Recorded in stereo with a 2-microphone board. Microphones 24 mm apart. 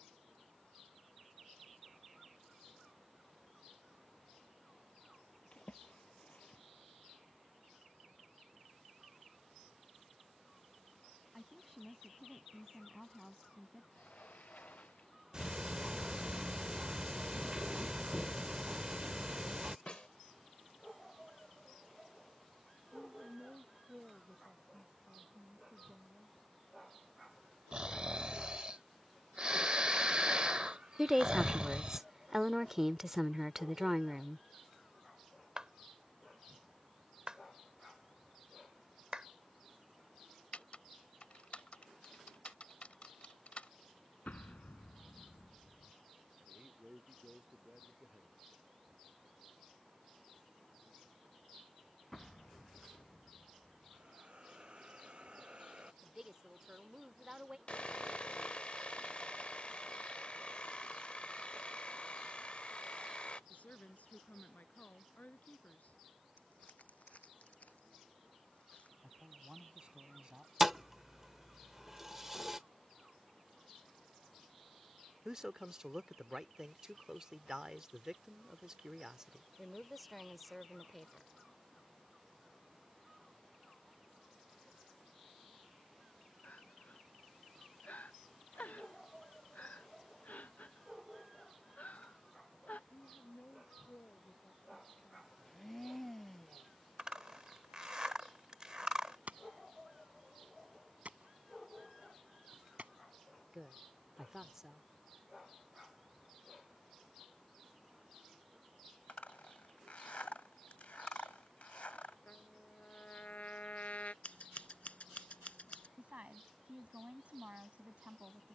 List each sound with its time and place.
5.5 s a splash: 55° left (ahead or behind)
11.3 s a woman speaking: centre (ahead or behind)
13.9 s a sliding door: 85° left
15.3 s ticking: 35° right (ahead or behind)
19.9 s a snare drum: 45° left (ahead or behind)
22.9 s a woman speaking: 40° right (ahead or behind)
27.7 s snoring: 40° right (ahead or behind)
31.0 s a woman speaking: 15° right (ahead or behind)
35.6 s a clap: 30° right (ahead or behind)
40.5 s typing on a keyboard: 60° left (ahead or behind)
44.3 s an explosion: 70° left (ahead or behind)
46.4 s a man speaking: 35° right (ahead or behind)
52.1 s an explosion: 15° left (ahead or behind)
53.9 s a hiss: 45° right (ahead or behind)
56.0 s a woman speaking: 30° right (ahead or behind)
57.7 s sawing: 50° left (ahead or behind)
63.5 s a woman speaking: 80° left
66.4 s crumpling: 70° left (ahead or behind)
69.0 s a man speaking: 45° right (ahead or behind)
70.6 s a thud: 15° right (ahead or behind)
75.2 s a man speaking: 25° right (ahead or behind)
79.6 s a woman speaking: centre (ahead or behind)
86.4 s crying: 90° left
92.9 s a woman speaking: 80° left
95.4 s a blender: 5° left (ahead or behind)
97.0 s a zipper: 30° right (ahead or behind)
99.3 s hammering: 75° right (ahead or behind)
103.5 s a woman speaking: 15° right (ahead or behind)
109.1 s a zipper: 80° left
112.3 s a trumpet: 70° left (ahead or behind)
114.2 s scissors: 70° left (ahead or behind)
116.0 s a woman speaking: 70° right (ahead or behind)